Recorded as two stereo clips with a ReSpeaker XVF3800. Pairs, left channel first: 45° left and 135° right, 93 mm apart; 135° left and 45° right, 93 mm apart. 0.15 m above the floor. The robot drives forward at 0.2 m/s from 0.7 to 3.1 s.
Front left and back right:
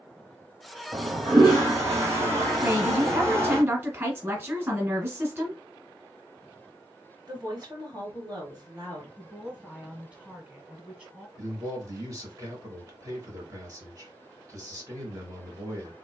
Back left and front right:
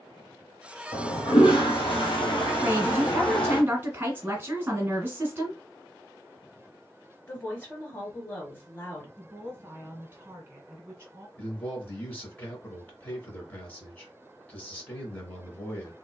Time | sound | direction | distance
0.9 | a toilet flushing | 155° left | 1.5 m
2.6 | a woman speaking | 85° right | 1.6 m
7.3 | a woman speaking | 170° right | 2.5 m
9.2 | a woman speaking | 75° right | 1.4 m
11.4 | a man speaking | 165° right | 1.8 m